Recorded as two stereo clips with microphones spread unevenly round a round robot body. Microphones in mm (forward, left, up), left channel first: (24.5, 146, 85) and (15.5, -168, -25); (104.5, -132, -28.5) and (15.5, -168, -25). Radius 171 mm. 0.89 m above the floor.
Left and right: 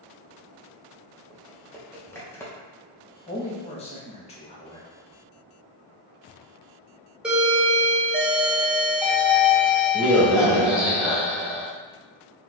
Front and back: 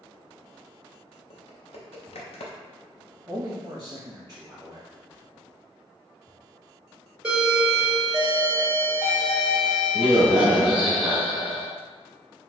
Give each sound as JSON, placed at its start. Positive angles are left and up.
{"t": 1.3, "sound": "typing on a keyboard", "azimuth_deg": 10, "distance_m": 0.6}
{"t": 3.3, "sound": "a man speaking", "azimuth_deg": 175, "distance_m": 0.8}
{"t": 7.2, "sound": "a doorbell", "azimuth_deg": -90, "distance_m": 0.8}